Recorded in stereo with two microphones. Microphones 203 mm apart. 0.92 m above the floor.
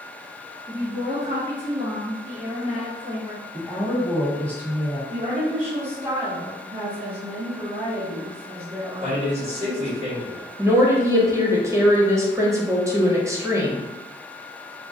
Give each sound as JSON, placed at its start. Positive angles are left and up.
{"t": 0.7, "sound": "a woman speaking", "side_deg": -20, "distance_m": 0.9}
{"t": 3.5, "sound": "a woman speaking", "side_deg": 5, "distance_m": 1.2}
{"t": 5.1, "sound": "a woman speaking", "side_deg": -30, "distance_m": 1.1}
{"t": 9.0, "sound": "a man speaking", "side_deg": -30, "distance_m": 1.4}
{"t": 10.6, "sound": "a woman speaking", "side_deg": -15, "distance_m": 0.7}